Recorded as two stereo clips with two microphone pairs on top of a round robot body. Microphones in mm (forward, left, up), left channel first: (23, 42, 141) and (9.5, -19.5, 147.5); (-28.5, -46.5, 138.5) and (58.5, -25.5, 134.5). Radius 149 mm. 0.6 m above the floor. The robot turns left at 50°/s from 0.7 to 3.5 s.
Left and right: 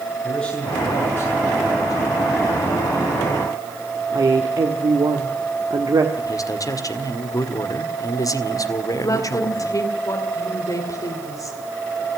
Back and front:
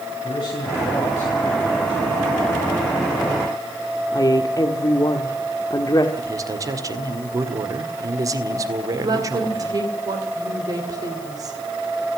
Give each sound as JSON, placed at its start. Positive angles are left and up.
{"t": 0.2, "sound": "a man speaking", "azimuth_deg": 160, "distance_m": 8.5}
{"t": 4.1, "sound": "a woman speaking", "azimuth_deg": -120, "distance_m": 1.7}
{"t": 6.2, "sound": "a man speaking", "azimuth_deg": 65, "distance_m": 1.9}
{"t": 9.0, "sound": "a woman speaking", "azimuth_deg": 60, "distance_m": 3.0}